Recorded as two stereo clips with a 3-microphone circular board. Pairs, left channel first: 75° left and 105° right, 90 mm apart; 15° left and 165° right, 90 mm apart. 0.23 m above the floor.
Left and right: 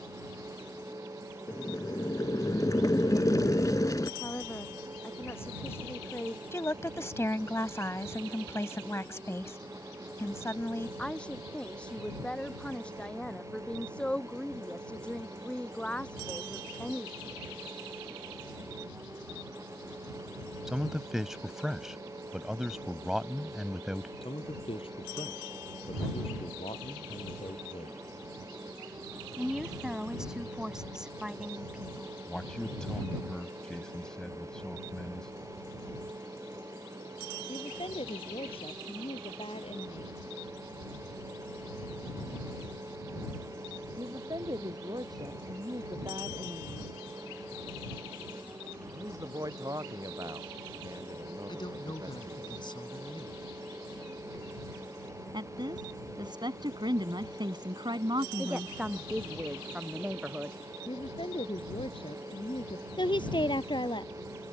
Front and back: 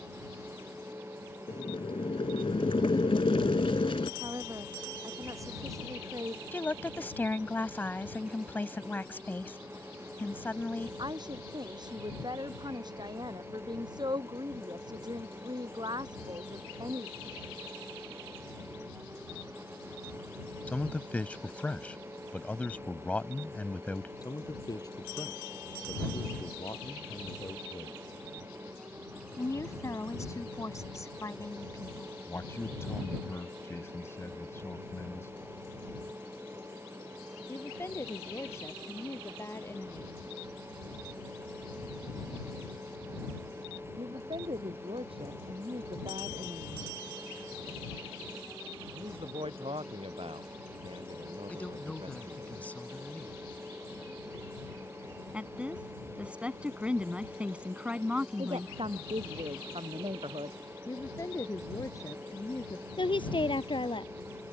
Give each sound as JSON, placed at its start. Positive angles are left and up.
{"t": 1.5, "sound": "boiling", "azimuth_deg": 25}
{"t": 4.2, "sound": "a woman speaking", "azimuth_deg": 140}
{"t": 6.5, "sound": "a woman speaking", "azimuth_deg": 60}
{"t": 11.0, "sound": "a woman speaking", "azimuth_deg": 155}
{"t": 20.7, "sound": "a man speaking", "azimuth_deg": -30}
{"t": 24.2, "sound": "a man speaking", "azimuth_deg": 65}
{"t": 29.4, "sound": "a woman speaking", "azimuth_deg": -25}
{"t": 32.3, "sound": "a man speaking", "azimuth_deg": 0}
{"t": 37.5, "sound": "a woman speaking", "azimuth_deg": 80}
{"t": 44.0, "sound": "a woman speaking", "azimuth_deg": -150}
{"t": 48.9, "sound": "a man speaking", "azimuth_deg": -155}
{"t": 51.5, "sound": "a man speaking", "azimuth_deg": 85}
{"t": 55.3, "sound": "a woman speaking", "azimuth_deg": -90}
{"t": 58.4, "sound": "a woman speaking", "azimuth_deg": 180}
{"t": 60.9, "sound": "a woman speaking", "azimuth_deg": 70}
{"t": 63.0, "sound": "a woman speaking", "azimuth_deg": 45}